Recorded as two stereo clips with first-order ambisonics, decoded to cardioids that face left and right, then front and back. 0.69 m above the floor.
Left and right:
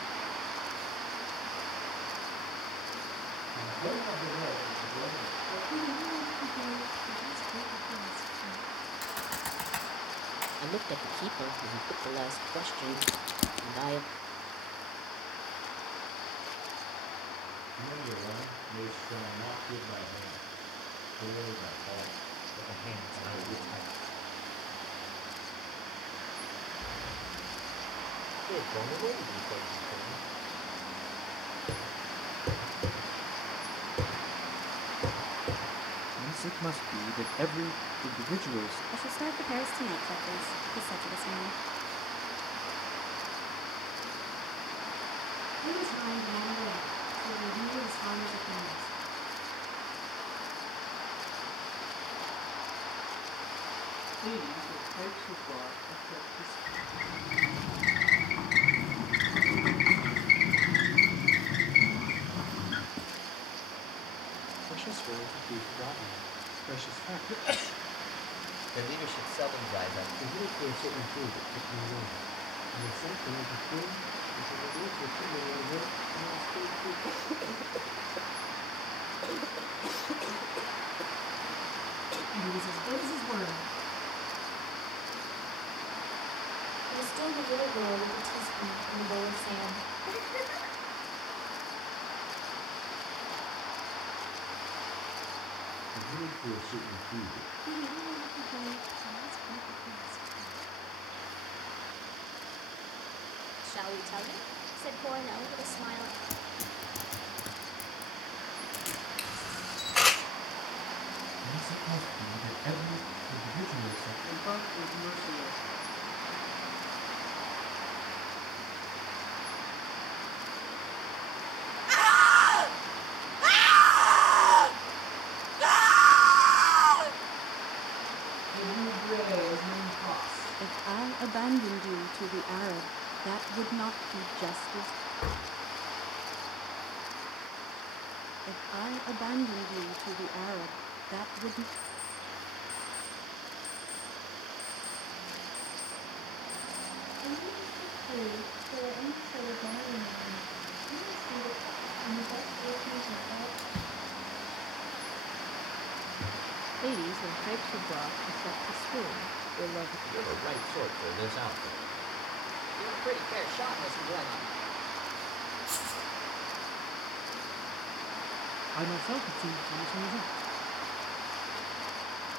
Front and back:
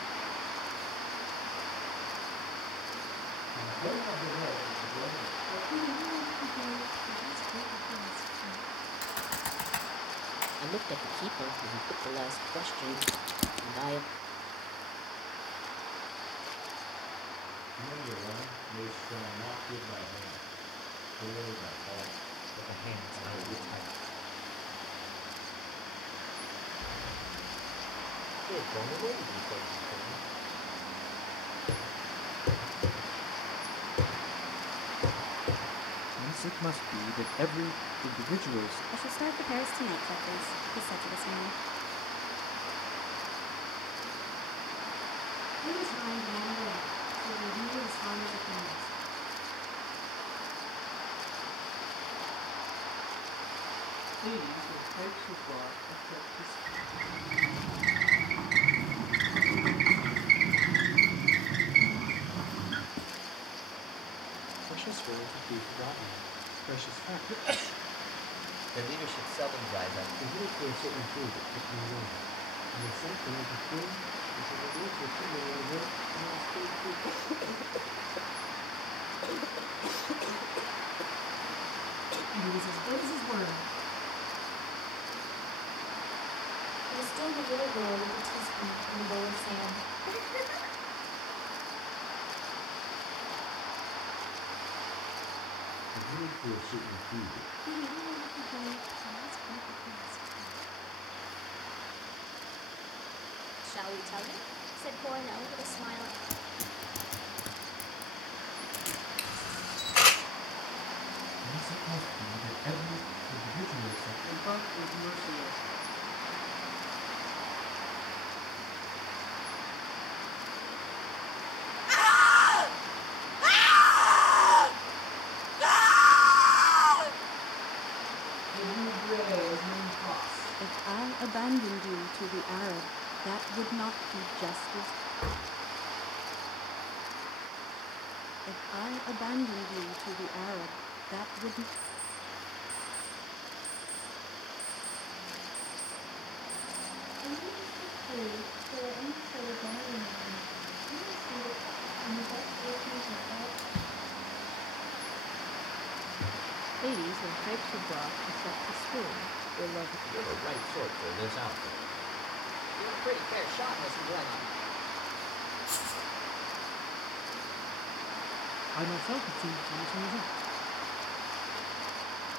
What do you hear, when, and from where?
3.5 s a man speaking: 65° right, 4 m; by 5.6 s 60° right, 5 m
5.7 s a woman speaking: 25° right, 7.5 m
9.0 s typing on a keyboard: 15° right, 5.5 m
10.6 s a woman speaking: 105° right, 0.9 m
13.0 s a crack: 70° left, 0.6 m
17.8 s a man speaking: 95° right, 9 m
22.6 s a man speaking: 10° left, 2.5 m
26.8 s a sliding door: 10° left, 4 m
28.5 s a man speaking: 70° right, 2.5 m
31.7 s a thud: 20° right, 3.5 m
36.2 s a man speaking: 10° right, 0.9 m
38.9 s a woman speaking: 5° right, 1.1 m
45.6 s a woman speaking: 85° right, 8 m
54.2 s a woman speaking: 25° left, 5 m
56.7 s a squeak: 130° left, 0.9 m
63.0 s writing: straight ahead, 2.0 m
64.7 s a man speaking: 5° right, 2 m
67.3 s a sneeze: 115° left, 1.1 m
68.8 s a man speaking: 85° left, 1.7 m
70.2 s a man speaking: 70° left, 1.7 m
77.0 s a cough: 20° right, 1.0 m
79.8 s a cough: 15° left, 1.5 m
82.3 s a woman speaking: 5° left, 7 m
86.9 s a woman speaking: 75° right, 3 m
90.1 s a giggle: 30° left, 5.5 m
95.9 s a man speaking: 30° right, 2.5 m
97.7 s a woman speaking: 25° right, 1.9 m
103.6 s a woman speaking: 90° right, 1.1 m
106.3 s tearing paper: 35° left, 1.5 m
109.2 s a camera shutter: 10° left, 2.5 m
111.4 s a man speaking: 85° right, 4.5 m
114.2 s a woman speaking: 40° left, 5.5 m
121.9 s a scream: 55° right, 1.0 m
128.5 s a woman speaking: 85° right, 5.5 m
130.6 s a woman speaking: 80° right, 0.6 m
135.2 s a door slam: 60° left, 2 m
138.5 s a woman speaking: 60° right, 0.7 m
141.8 s an alarm clock: 40° left, 6 m
147.2 s a woman speaking: 100° right, 4 m
153.6 s a splash: 25° right, 3.5 m
156.8 s a woman speaking: 115° right, 0.6 m
160.1 s a man speaking: 85° right, 1.9 m
162.8 s a man speaking: 35° right, 2.5 m
165.7 s writing: 30° right, 9 m
168.8 s a man speaking: 65° right, 0.8 m